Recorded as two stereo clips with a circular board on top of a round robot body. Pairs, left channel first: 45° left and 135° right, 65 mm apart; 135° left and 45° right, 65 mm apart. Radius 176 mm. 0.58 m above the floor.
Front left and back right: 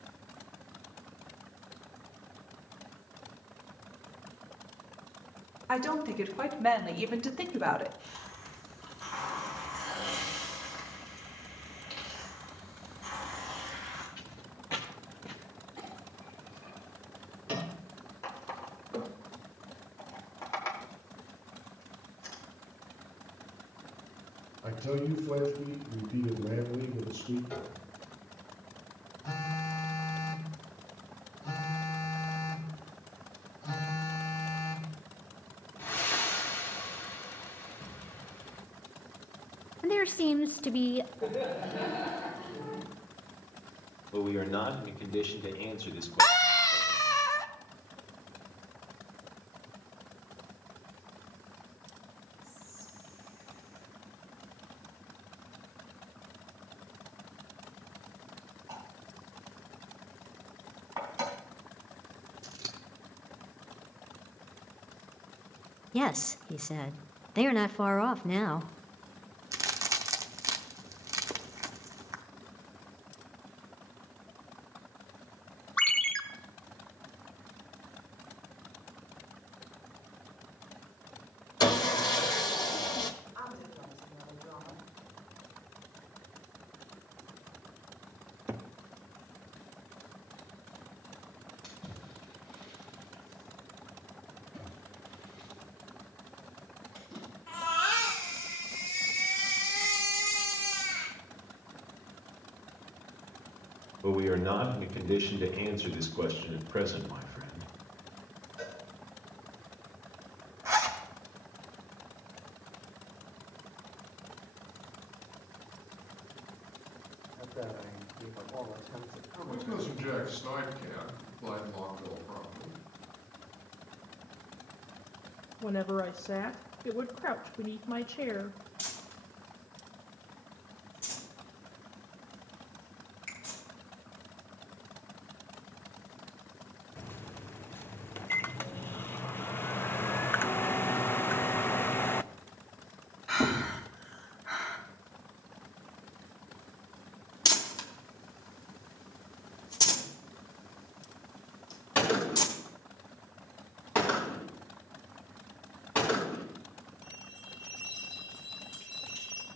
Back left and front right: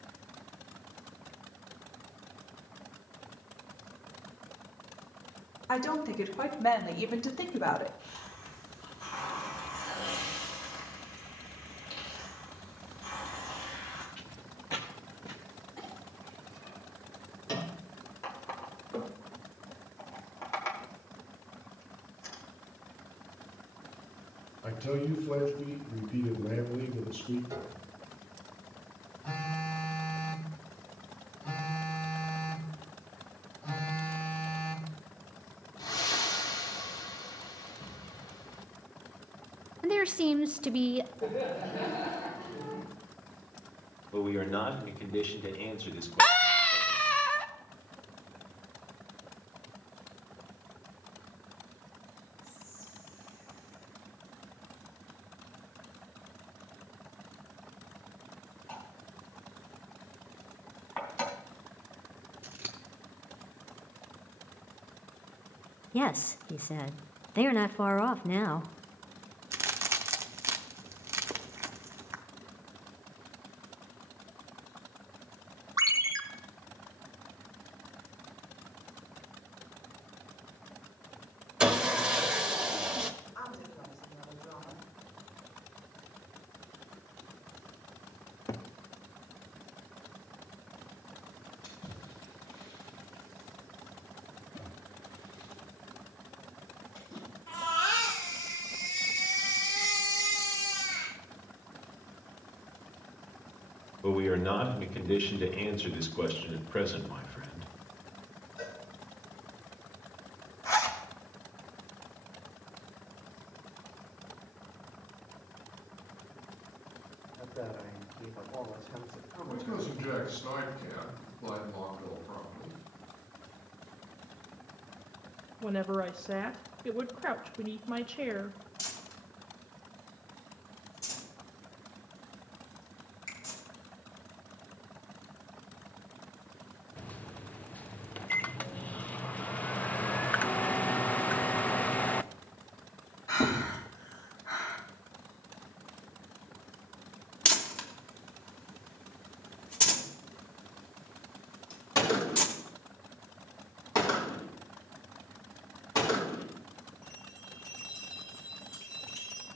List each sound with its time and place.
5.7 s a woman speaking: 160° left, 2.5 m; by 7.9 s 150° left, 1.2 m
8.0 s a hiss: 135° left, 4.5 m
14.2 s footsteps: 60° left, 0.7 m; by 15.4 s 155° left, 0.6 m
15.8 s a clink: 165° left, 5.5 m
18.2 s a running tap: 90° left, 2 m
24.6 s a man speaking: 165° right, 3 m
27.5 s a piano: 25° right, 1.3 m
29.2 s a phone buzzing: 75° left, 2.5 m
35.8 s breathing: 105° left, 0.7 m
39.8 s a woman speaking: 10° left, 0.6 m
41.2 s laughter: 115° left, 3 m
44.1 s a man speaking: 80° left, 2.5 m
46.2 s a scream: 70° left, 1.0 m
52.4 s whispering: 140° left, 3.5 m
58.7 s cutlery clinking: 165° right, 3 m
62.4 s scissors: 105° right, 0.5 m
65.9 s a woman speaking: 120° left, 0.6 m
69.5 s a crack: 95° right, 0.5 m
75.8 s a ringtone: 25° right, 1.0 m
81.6 s sawing: 35° left, 1.1 m
83.3 s a woman speaking: 160° left, 7 m
88.5 s a cupboard door: 170° left, 0.5 m
91.6 s a splash: 130° left, 7.5 m
97.5 s a baby crying: 115° left, 6.5 m
104.0 s a man speaking: 165° right, 2 m
108.6 s a cowbell: 145° left, 3 m
110.7 s a zipper: straight behind, 1.0 m
117.4 s a man speaking: 165° left, 4 m
119.5 s a man speaking: 125° left, 7.5 m
125.6 s a woman speaking: 30° left, 0.7 m
128.8 s crumpling: 105° left, 3 m
133.3 s a finger snap: 115° left, 3 m
137.0 s a microwave: 80° left, 0.5 m
143.3 s breathing: 140° left, 2.5 m
147.4 s crumpling: 65° left, 1.1 m
151.9 s a gunshot: 110° left, 3.5 m
157.0 s a bell: 145° left, 7 m